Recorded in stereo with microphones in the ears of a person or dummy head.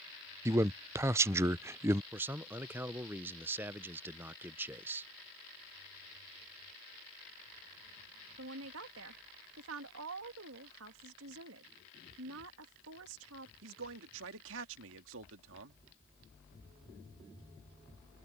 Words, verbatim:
He went passenger in... For some unaccountable reason, the savages did not give chase. But when they got there, he found all the little houses deserted. Not a forest child. He's going to try to catch me, exulted Tom.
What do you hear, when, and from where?
0.5 s a man speaking: 10° right (ahead or behind)
2.1 s a man speaking: 10° right (ahead or behind)
8.4 s a woman speaking: 70° right (ahead or behind)
13.6 s a man speaking: 75° right (ahead or behind)